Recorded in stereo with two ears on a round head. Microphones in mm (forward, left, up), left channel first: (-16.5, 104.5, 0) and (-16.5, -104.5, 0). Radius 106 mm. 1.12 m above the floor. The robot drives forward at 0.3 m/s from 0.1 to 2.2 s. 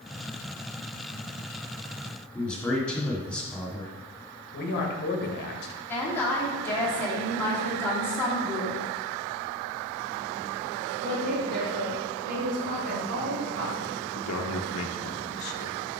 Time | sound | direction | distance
2.3 | a man speaking | 5° left (ahead or behind) | 2.0 m
4.5 | a man speaking | 45° left (ahead or behind) | 1.4 m
5.9 | a woman speaking | 10° left (ahead or behind) | 2.5 m
11.0 | a woman speaking | 75° right (ahead or behind) | 2.5 m
14.2 | a man speaking | 60° left (ahead or behind) | 0.8 m